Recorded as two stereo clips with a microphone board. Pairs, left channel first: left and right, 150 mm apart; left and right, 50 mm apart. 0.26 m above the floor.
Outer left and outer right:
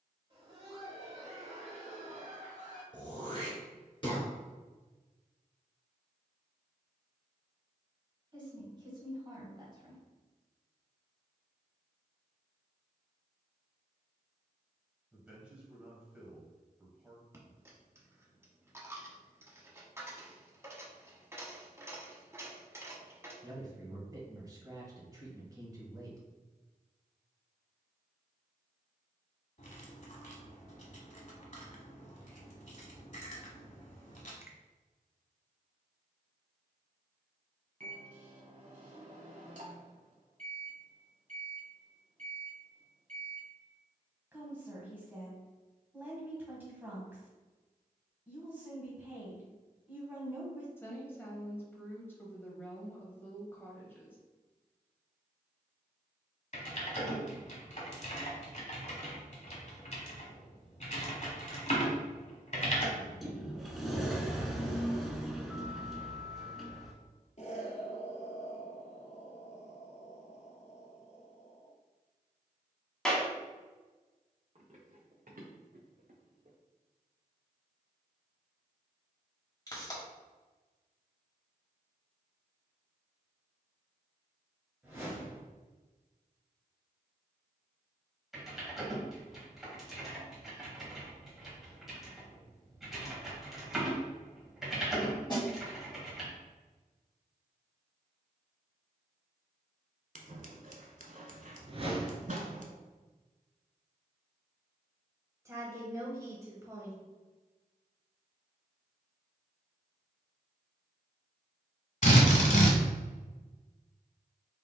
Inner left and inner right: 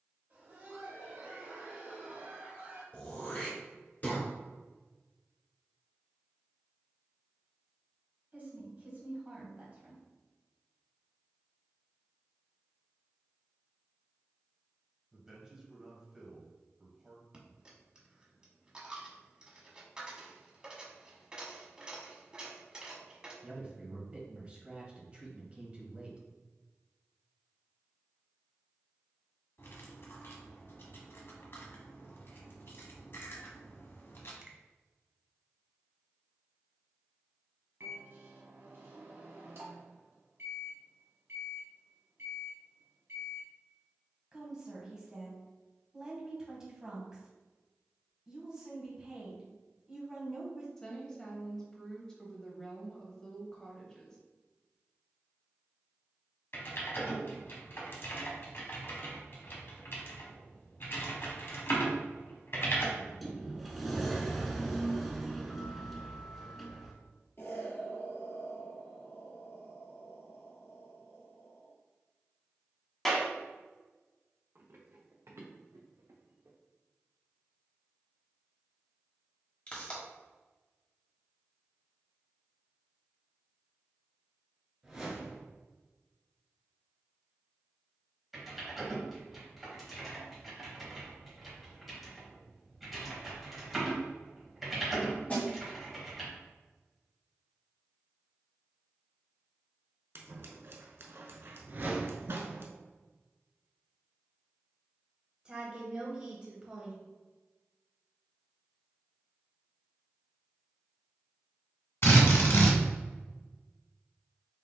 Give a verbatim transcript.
Kiss me. Kiss me hard, Petra. The benches were not filled for part. The other three were bitten or scratched and treatment came too late. Come, sir, he said. Lend me twenty francs. You will soon be paid. You run no risk. Sunny silence broods over the realm of little cottages. Tad gave no heed to the pony.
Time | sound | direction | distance
0.3 | laughter | 35° right (ahead or behind) | 1.8 m
2.9 | throat clearing | 35° left (ahead or behind) | 2.0 m
8.3 | a woman speaking | 30° right (ahead or behind) | 1.5 m
15.1 | a man speaking | 5° right (ahead or behind) | 1.3 m
17.3 | a dropped coin | 20° right (ahead or behind) | 1.0 m
23.4 | a man speaking | 25° right (ahead or behind) | 1.3 m
29.6 | cutlery clinking | 55° left (ahead or behind) | 1.0 m
34.4 | a finger snap | 15° right (ahead or behind) | 0.7 m
37.8 | a microwave | 55° right (ahead or behind) | 1.3 m
44.3 | a woman speaking | 10° right (ahead or behind) | 1.7 m
50.8 | a woman speaking | 15° left (ahead or behind) | 0.9 m
56.5 | typing on a keyboard | 50° left (ahead or behind) | 1.1 m
63.0 | a sliding door | centre (ahead or behind) | 1.0 m
67.4 | an explosion | 50° left (ahead or behind) | 1.1 m
73.0 | a clap | 5° left (ahead or behind) | 1.3 m
74.5 | running footsteps | 50° right (ahead or behind) | 1.9 m
79.7 | a pop | 25° left (ahead or behind) | 1.4 m
84.8 | a whoosh | 15° right (ahead or behind) | 1.8 m
88.3 | typing on a keyboard | centre (ahead or behind) | 1.6 m
95.3 | a snare drum | 30° left (ahead or behind) | 1.8 m
100.2 | scissors | 60° right (ahead or behind) | 0.7 m
101.7 | a whoosh | 40° right (ahead or behind) | 0.8 m
105.5 | a woman speaking | 20° right (ahead or behind) | 0.9 m
112.0 | a drill | 55° left (ahead or behind) | 1.2 m